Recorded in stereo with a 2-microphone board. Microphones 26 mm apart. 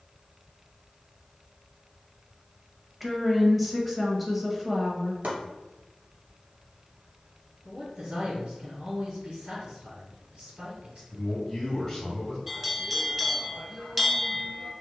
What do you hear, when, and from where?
3.0 s a woman speaking: 5° right (ahead or behind), 0.9 m
5.2 s chopping: 70° right (ahead or behind), 1.9 m
7.7 s a man speaking: 60° right (ahead or behind), 2.0 m
11.1 s a man speaking: 5° left (ahead or behind), 2.0 m
12.5 s a bell: 5° right (ahead or behind), 0.7 m